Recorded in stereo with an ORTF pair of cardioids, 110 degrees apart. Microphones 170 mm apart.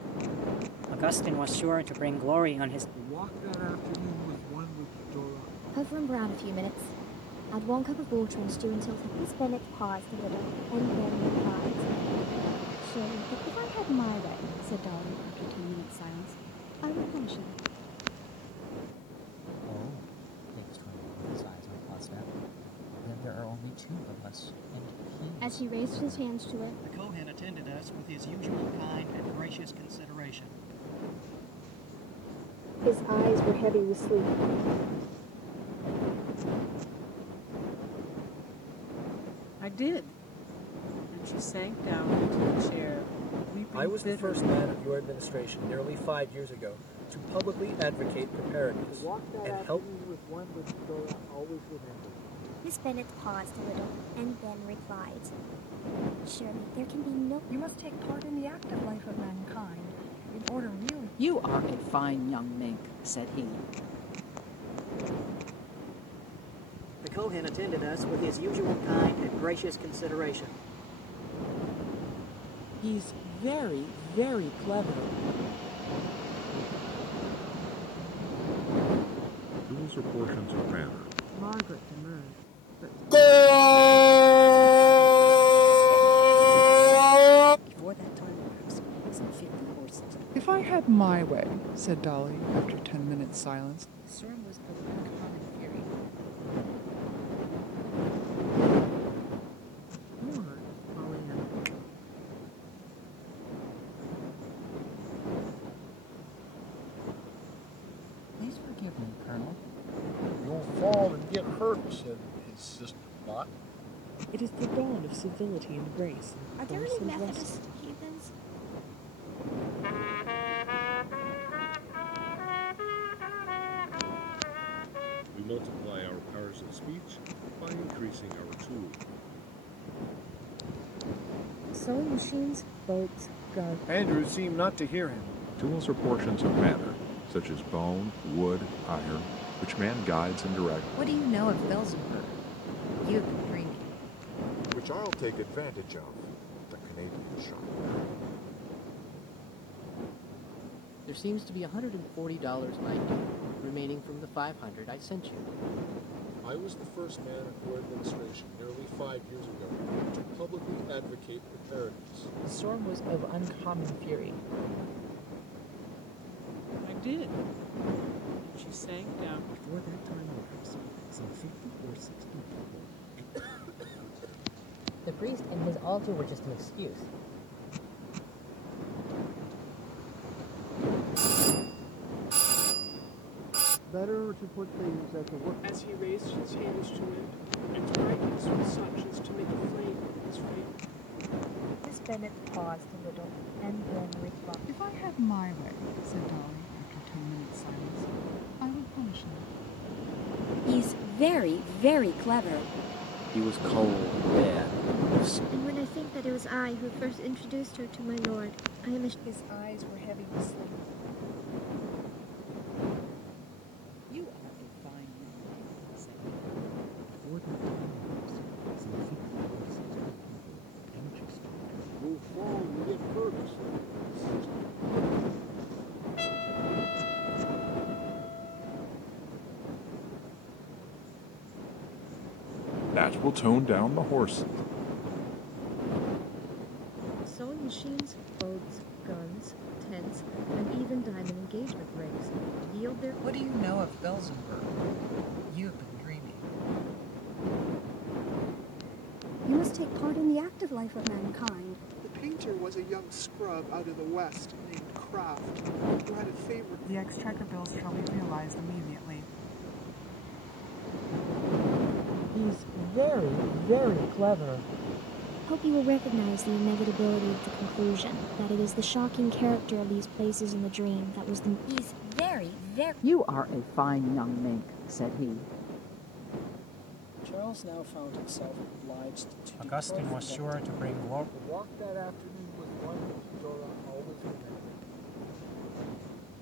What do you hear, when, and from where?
0.9 s a man speaking: 50° right
3.0 s a man speaking: 70° right
5.7 s a woman speaking: 25° right
9.2 s a woman speaking: 25° left
13.5 s a woman speaking: 35° left
19.7 s a man speaking: 25° left
25.4 s a woman speaking: 25° right
26.8 s a man speaking: 45° right
32.9 s a woman speaking: 40° right
39.6 s a woman speaking: 20° left
43.7 s a man speaking: 15° right
48.9 s a man speaking: 25° left
52.6 s a woman speaking: 70° right
57.5 s a woman speaking: 10° right
61.2 s a woman speaking: 35° left
67.0 s a man speaking: 15° right
72.8 s a woman speaking: 25° left
79.7 s a man speaking: 10° right
81.4 s a woman speaking: 20° right
83.1 s a shout: 25° left
87.7 s a man speaking: 50° left
90.3 s a woman speaking: 50° right
94.0 s a woman speaking: 55° right
100.2 s a woman speaking: 20° right
101.7 s a finger snap: 20° right
108.4 s a man speaking: 30° left
110.4 s a man speaking: straight ahead
114.3 s a woman speaking: 45° right
116.6 s a woman speaking: 40° right
119.8 s a trumpet: 65° left
125.3 s a man speaking: 45° right
131.7 s a woman speaking: 15° right
133.9 s a man speaking: 10° left
135.6 s a man speaking: straight ahead
141.0 s a woman speaking: 60° left
144.7 s a man speaking: 25° left
151.1 s a man speaking: 25° left
156.4 s a man speaking: 30° right
162.4 s a woman speaking: 60° right
166.8 s a woman speaking: 35° right
169.5 s a man speaking: 55° right
173.3 s a cough: 25° right
175.1 s a man speaking: 20° left
181.2 s a doorbell: 40° right
183.9 s a man speaking: 20° right
185.6 s a woman speaking: 50° left
191.8 s a woman speaking: 5° left
194.7 s a woman speaking: 65° left
200.7 s a woman speaking: 60° left
203.3 s a man speaking: 5° right
205.5 s a woman speaking: 5° right
209.2 s a woman speaking: 50° left
214.1 s a woman speaking: 35° right
217.1 s a man speaking: 60° right
222.0 s a man speaking: 45° right
226.2 s a trumpet: 45° left
232.9 s a man speaking: 45° left
237.3 s a woman speaking: 5° right
243.2 s a woman speaking: 65° right
249.5 s a woman speaking: 25° right
252.0 s a woman speaking: 60° right
256.9 s a woman speaking: 10° left
262.3 s a woman speaking: 25° right
265.5 s a woman speaking: 40° right
271.7 s a woman speaking: 70° left
273.0 s a woman speaking: 20° left
277.2 s a man speaking: 50° left
279.6 s a man speaking: straight ahead
281.3 s a man speaking: 30° right